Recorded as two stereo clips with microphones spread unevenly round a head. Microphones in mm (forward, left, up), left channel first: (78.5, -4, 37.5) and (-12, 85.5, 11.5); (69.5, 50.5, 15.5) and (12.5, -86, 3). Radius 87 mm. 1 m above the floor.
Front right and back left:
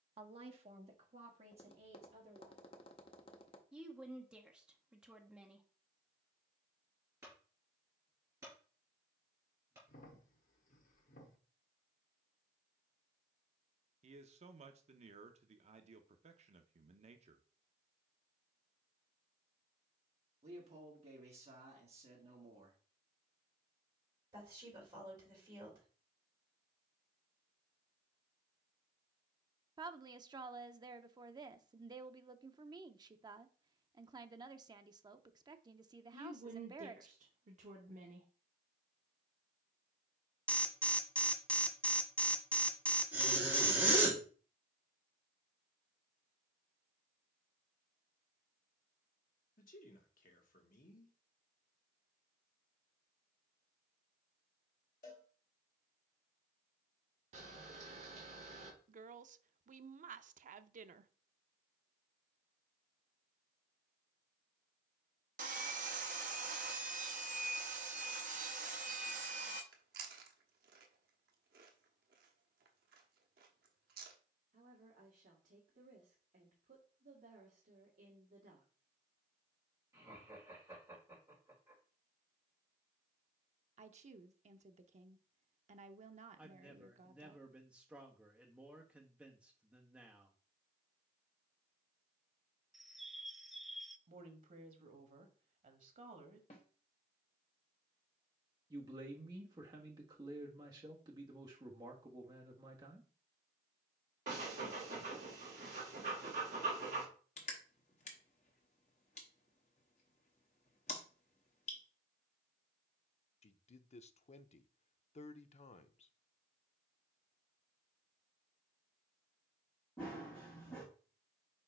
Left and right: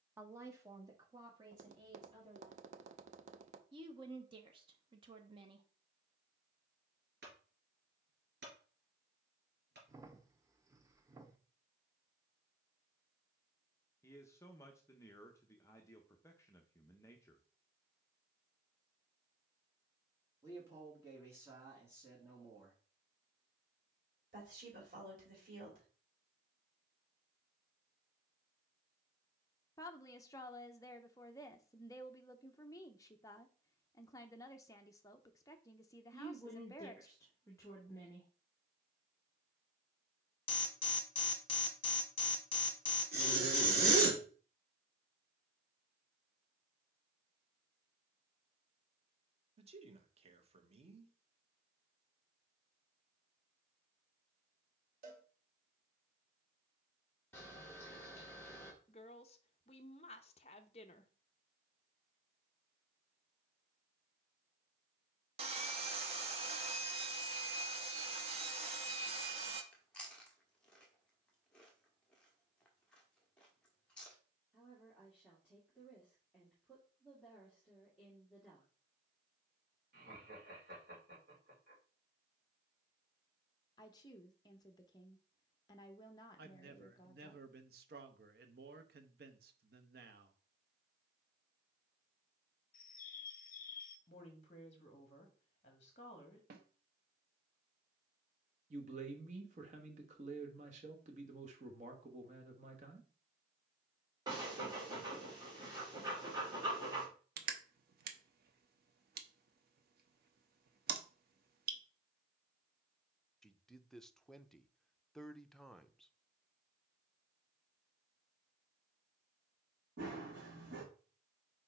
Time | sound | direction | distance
0.2 | a woman speaking | 170° left | 0.8 m
1.5 | tapping | 95° right | 0.6 m
3.7 | a woman speaking | 155° right | 0.9 m
7.2 | a clunk | 150° right | 3 m
9.9 | a crack | 45° right | 0.9 m
14.0 | a man speaking | 145° left | 0.6 m
20.4 | a man speaking | 175° left | 1.6 m
24.3 | a woman speaking | 160° right | 4 m
29.8 | a woman speaking | 135° left | 0.6 m
36.1 | a woman speaking | 145° left | 1.0 m
40.5 | an alarm | 45° left | 1.0 m
43.1 | a zipper | 150° right | 3 m
49.6 | a man speaking | 75° right | 1.2 m
55.0 | a cowbell | 90° right | 1.9 m
57.3 | a camera shutter | 145° left | 1.4 m
58.9 | a woman speaking | 125° left | 0.5 m
65.4 | sawing | 175° right | 0.6 m
69.7 | chewing | 150° left | 1.0 m
74.5 | a woman speaking | 165° left | 1.8 m
79.9 | laughter | 155° right | 3.5 m
83.8 | a woman speaking | 135° left | 0.7 m
86.4 | a man speaking | 145° right | 0.8 m
92.7 | a bird | 45° left | 0.5 m
94.1 | a woman speaking | 125° left | 1.3 m
96.5 | a snare drum | 100° right | 1.0 m
98.7 | a man speaking | 165° right | 1.2 m
104.3 | breathing | 175° left | 1.8 m
107.4 | crushing | 95° right | 0.9 m
113.4 | a man speaking | 25° right | 0.5 m
120.0 | running footsteps | 120° right | 3.5 m